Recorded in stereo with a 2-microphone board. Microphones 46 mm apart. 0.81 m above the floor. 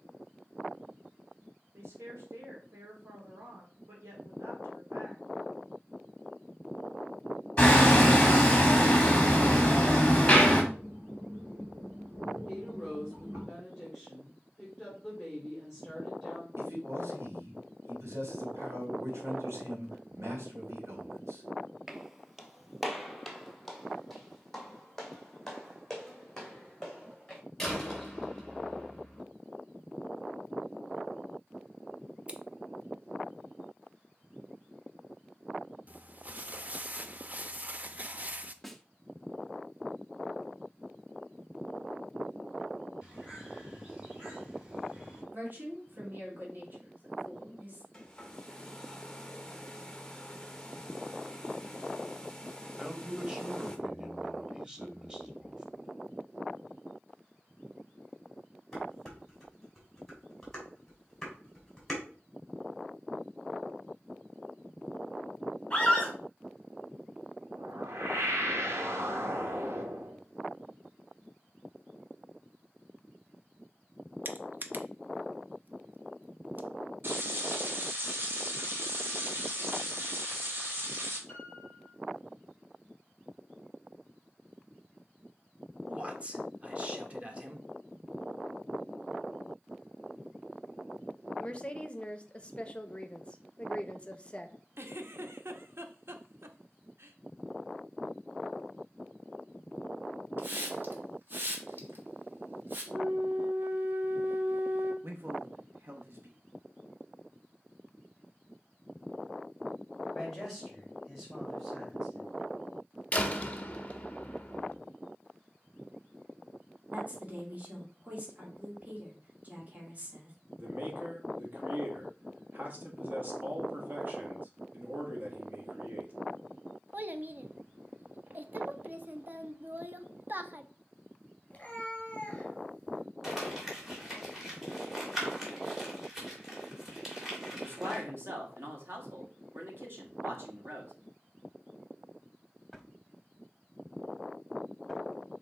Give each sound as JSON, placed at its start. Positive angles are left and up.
{"t": 1.7, "sound": "a woman speaking", "side_deg": -70, "distance_m": 2.5}
{"t": 7.6, "sound": "hammering", "side_deg": 25, "distance_m": 2.0}
{"t": 10.7, "sound": "breathing", "side_deg": -65, "distance_m": 3.0}
{"t": 12.5, "sound": "a woman speaking", "side_deg": -5, "distance_m": 3.0}
{"t": 16.6, "sound": "a man speaking", "side_deg": -80, "distance_m": 3.0}
{"t": 21.9, "sound": "footsteps", "side_deg": -10, "distance_m": 0.9}
{"t": 27.6, "sound": "a door slam", "side_deg": 10, "distance_m": 3.0}
{"t": 32.3, "sound": "scissors", "side_deg": -25, "distance_m": 0.8}
{"t": 35.9, "sound": "crumpling", "side_deg": -35, "distance_m": 0.6}
{"t": 38.6, "sound": "a snare drum", "side_deg": 5, "distance_m": 0.6}
{"t": 43.0, "sound": "a bird", "side_deg": -20, "distance_m": 3.5}
{"t": 45.3, "sound": "a woman speaking", "side_deg": -45, "distance_m": 2.5}
{"t": 47.9, "sound": "a hair dryer", "side_deg": 15, "distance_m": 0.8}
{"t": 52.8, "sound": "a man speaking", "side_deg": -15, "distance_m": 1.5}
{"t": 58.7, "sound": "dishes clattering", "side_deg": 10, "distance_m": 3.5}
{"t": 65.7, "sound": "a scream", "side_deg": 20, "distance_m": 4.0}
{"t": 67.5, "sound": "a whoosh", "side_deg": -80, "distance_m": 1.1}
{"t": 74.2, "sound": "crushing", "side_deg": -45, "distance_m": 0.7}
{"t": 77.0, "sound": "frying", "side_deg": -55, "distance_m": 2.5}
{"t": 81.3, "sound": "a piano", "side_deg": 20, "distance_m": 4.0}
{"t": 85.9, "sound": "a man speaking", "side_deg": -25, "distance_m": 1.3}
{"t": 91.4, "sound": "a woman speaking", "side_deg": 25, "distance_m": 0.7}
{"t": 94.8, "sound": "a giggle", "side_deg": -65, "distance_m": 0.7}
{"t": 100.4, "sound": "a hiss", "side_deg": -50, "distance_m": 1.5}
{"t": 102.9, "sound": "a flute", "side_deg": -45, "distance_m": 0.9}
{"t": 105.0, "sound": "a man speaking", "side_deg": -55, "distance_m": 0.8}
{"t": 110.1, "sound": "a man speaking", "side_deg": 0, "distance_m": 4.5}
{"t": 113.1, "sound": "a door slam", "side_deg": 30, "distance_m": 0.8}
{"t": 116.9, "sound": "a woman speaking", "side_deg": -35, "distance_m": 3.0}
{"t": 120.6, "sound": "a man speaking", "side_deg": -45, "distance_m": 1.7}
{"t": 126.9, "sound": "a child speaking", "side_deg": -45, "distance_m": 0.7}
{"t": 131.5, "sound": "a cat meowing", "side_deg": 30, "distance_m": 2.5}
{"t": 133.2, "sound": "crumpling", "side_deg": -5, "distance_m": 2.5}
{"t": 137.5, "sound": "a man speaking", "side_deg": -60, "distance_m": 2.0}
{"t": 142.7, "sound": "a drawer", "side_deg": 5, "distance_m": 0.9}